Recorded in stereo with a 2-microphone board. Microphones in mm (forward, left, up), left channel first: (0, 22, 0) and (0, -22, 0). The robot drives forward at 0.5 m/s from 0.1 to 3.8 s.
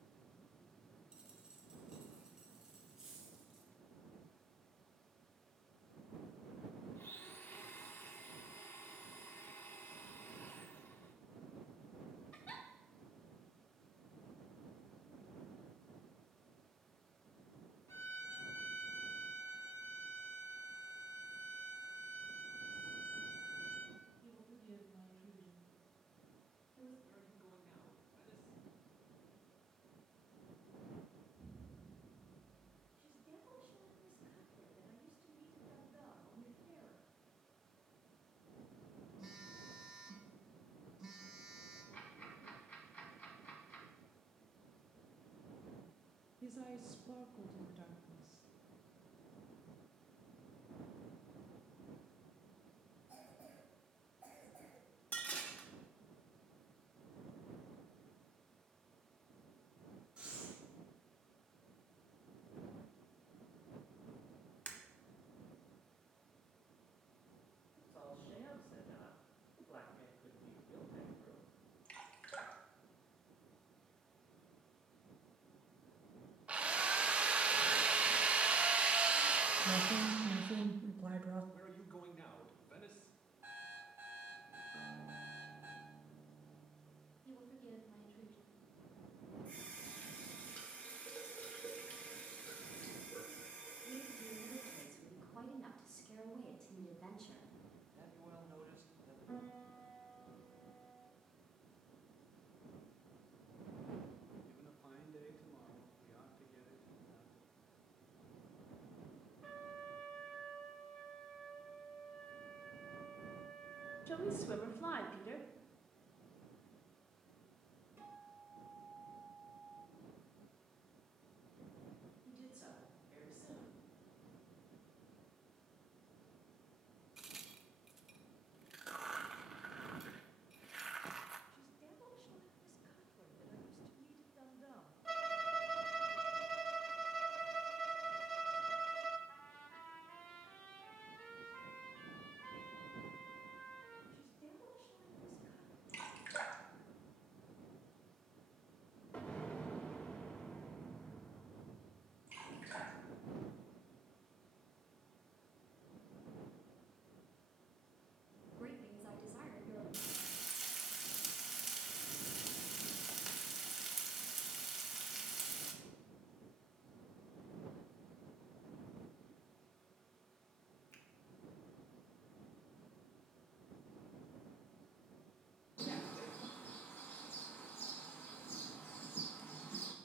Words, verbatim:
His eyes sparkled in the darkness. It's all sham, said Dot. The black man couldn't be the real kangaroo. Nothing, nothing, replied Roth. Where are you going now? To Venice? You will forgive my intrusion. We've been in the place will be quite enough to scare away a timid adventure. Have you well noticed that the... Given a fine day tomorrow, we ought to get it out. Shall we swim or fly, Peter? We did so very soon. She's devilish like Miss Cutler that I used to meet at Dum Dum. Great things I desire, your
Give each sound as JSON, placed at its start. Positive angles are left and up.
{"t": 1.1, "sound": "a dropped coin", "side_deg": -20, "distance_m": 1.0}
{"t": 7.0, "sound": "a blender", "side_deg": 60, "distance_m": 0.6}
{"t": 12.3, "sound": "a giggle", "side_deg": 45, "distance_m": 1.7}
{"t": 17.9, "sound": "a violin", "side_deg": 75, "distance_m": 1.0}
{"t": 24.2, "sound": "a woman speaking", "side_deg": 40, "distance_m": 3.5}
{"t": 27.0, "sound": "a man speaking", "side_deg": 10, "distance_m": 2.0}
{"t": 31.4, "sound": "an explosion", "side_deg": -35, "distance_m": 1.2}
{"t": 33.0, "sound": "a woman speaking", "side_deg": -30, "distance_m": 2.0}
{"t": 39.2, "sound": "a phone buzzing", "side_deg": -10, "distance_m": 1.3}
{"t": 41.9, "sound": "ticking", "side_deg": 40, "distance_m": 1.7}
{"t": 46.4, "sound": "a woman speaking", "side_deg": -10, "distance_m": 0.5}
{"t": 53.1, "sound": "a cough", "side_deg": -35, "distance_m": 3.0}
{"t": 55.1, "sound": "dishes clattering", "side_deg": 35, "distance_m": 0.8}
{"t": 60.2, "sound": "breathing", "side_deg": -25, "distance_m": 1.9}
{"t": 64.7, "sound": "breaking glass", "side_deg": 40, "distance_m": 1.1}
{"t": 67.8, "sound": "a man speaking", "side_deg": 65, "distance_m": 3.5}
{"t": 71.8, "sound": "dripping", "side_deg": 30, "distance_m": 1.0}
{"t": 76.5, "sound": "a drill", "side_deg": -30, "distance_m": 0.6}
{"t": 79.7, "sound": "a woman speaking", "side_deg": -40, "distance_m": 0.7}
{"t": 81.5, "sound": "a man speaking", "side_deg": 35, "distance_m": 1.2}
{"t": 83.4, "sound": "an alarm clock", "side_deg": -60, "distance_m": 3.5}
{"t": 84.7, "sound": "a guitar", "side_deg": 60, "distance_m": 3.0}
{"t": 87.2, "sound": "a woman speaking", "side_deg": 45, "distance_m": 1.5}
{"t": 89.5, "sound": "a running tap", "side_deg": 35, "distance_m": 1.6}
{"t": 93.8, "sound": "a woman speaking", "side_deg": 15, "distance_m": 1.4}
{"t": 97.9, "sound": "a man speaking", "side_deg": -65, "distance_m": 1.2}
{"t": 99.3, "sound": "a piano", "side_deg": 75, "distance_m": 3.5}
{"t": 104.5, "sound": "a man speaking", "side_deg": 15, "distance_m": 1.0}
{"t": 109.4, "sound": "a trumpet", "side_deg": 0, "distance_m": 2.0}
{"t": 114.1, "sound": "a woman speaking", "side_deg": 60, "distance_m": 1.1}
{"t": 118.0, "sound": "a guitar", "side_deg": -75, "distance_m": 1.9}
{"t": 122.2, "sound": "a woman speaking", "side_deg": -25, "distance_m": 4.0}
{"t": 127.2, "sound": "a crack", "side_deg": -10, "distance_m": 0.5}
{"t": 131.5, "sound": "a woman speaking", "side_deg": 10, "distance_m": 0.8}
{"t": 135.1, "sound": "a violin", "side_deg": 0, "distance_m": 0.5}
{"t": 139.3, "sound": "a trumpet", "side_deg": 40, "distance_m": 1.8}
{"t": 144.1, "sound": "a woman speaking", "side_deg": 70, "distance_m": 3.5}
{"t": 145.9, "sound": "dripping", "side_deg": 70, "distance_m": 1.0}
{"t": 149.1, "sound": "an explosion", "side_deg": 45, "distance_m": 1.4}
{"t": 152.3, "sound": "dripping", "side_deg": -45, "distance_m": 3.5}
{"t": 158.6, "sound": "a woman speaking", "side_deg": -35, "distance_m": 1.3}
{"t": 159.9, "sound": "frying", "side_deg": 0, "distance_m": 1.0}
{"t": 170.9, "sound": "a finger snap", "side_deg": 70, "distance_m": 0.9}
{"t": 175.8, "sound": "a bird", "side_deg": 55, "distance_m": 1.0}